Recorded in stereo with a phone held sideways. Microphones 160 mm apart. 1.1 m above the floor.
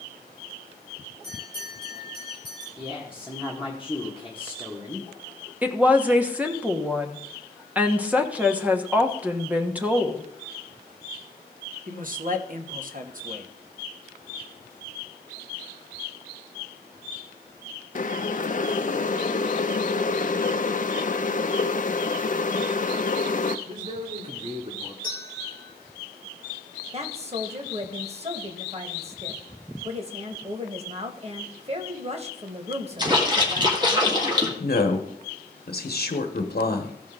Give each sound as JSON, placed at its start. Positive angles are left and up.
{"t": 1.2, "sound": "a bell", "side_deg": -70, "distance_m": 5.0}
{"t": 2.8, "sound": "a woman speaking", "side_deg": -10, "distance_m": 1.6}
{"t": 5.6, "sound": "a woman speaking", "side_deg": -10, "distance_m": 1.1}
{"t": 11.9, "sound": "a man speaking", "side_deg": -55, "distance_m": 1.2}
{"t": 17.9, "sound": "boiling", "side_deg": 50, "distance_m": 0.6}
{"t": 23.7, "sound": "a man speaking", "side_deg": -45, "distance_m": 2.0}
{"t": 25.0, "sound": "a bell", "side_deg": -55, "distance_m": 4.5}
{"t": 26.9, "sound": "a woman speaking", "side_deg": -40, "distance_m": 1.4}
{"t": 33.0, "sound": "a splash", "side_deg": -25, "distance_m": 2.0}
{"t": 34.6, "sound": "a woman speaking", "side_deg": 60, "distance_m": 1.1}